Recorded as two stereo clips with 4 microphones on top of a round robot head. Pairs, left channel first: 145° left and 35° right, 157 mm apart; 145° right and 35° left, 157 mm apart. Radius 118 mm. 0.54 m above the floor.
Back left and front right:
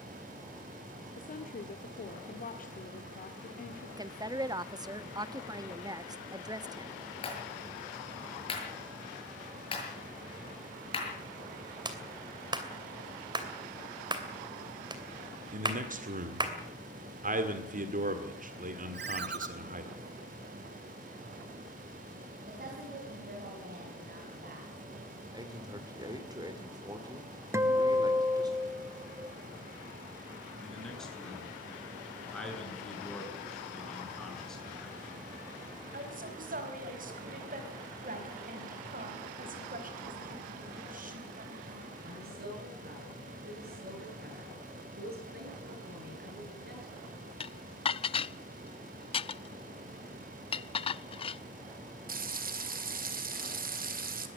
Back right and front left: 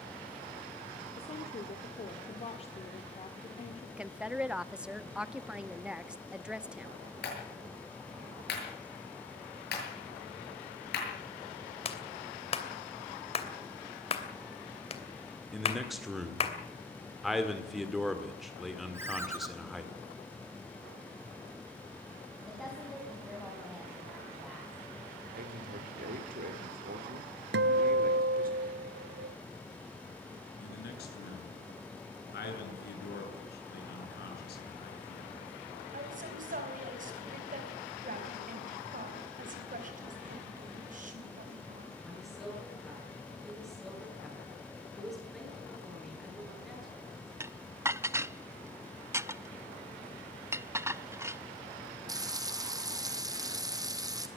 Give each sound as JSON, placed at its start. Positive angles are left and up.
{"t": 1.2, "sound": "a woman speaking", "azimuth_deg": 170, "distance_m": 1.6}
{"t": 4.0, "sound": "a woman speaking", "azimuth_deg": -40, "distance_m": 0.9}
{"t": 7.2, "sound": "a clap", "azimuth_deg": -155, "distance_m": 7.5}
{"t": 11.8, "sound": "a clap", "azimuth_deg": -95, "distance_m": 3.0}
{"t": 15.5, "sound": "a man speaking", "azimuth_deg": -55, "distance_m": 1.9}
{"t": 18.9, "sound": "a ringtone", "azimuth_deg": -40, "distance_m": 1.7}
{"t": 22.5, "sound": "a woman speaking", "azimuth_deg": -55, "distance_m": 5.0}
{"t": 25.3, "sound": "a man speaking", "azimuth_deg": 30, "distance_m": 2.5}
{"t": 27.5, "sound": "a guitar", "azimuth_deg": 40, "distance_m": 0.8}
{"t": 30.6, "sound": "a man speaking", "azimuth_deg": -125, "distance_m": 7.5}
{"t": 35.9, "sound": "a woman speaking", "azimuth_deg": 0, "distance_m": 4.5}
{"t": 42.0, "sound": "a woman speaking", "azimuth_deg": -55, "distance_m": 9.5}
{"t": 47.4, "sound": "dishes clattering", "azimuth_deg": 105, "distance_m": 0.6}
{"t": 52.1, "sound": "frying", "azimuth_deg": -30, "distance_m": 2.0}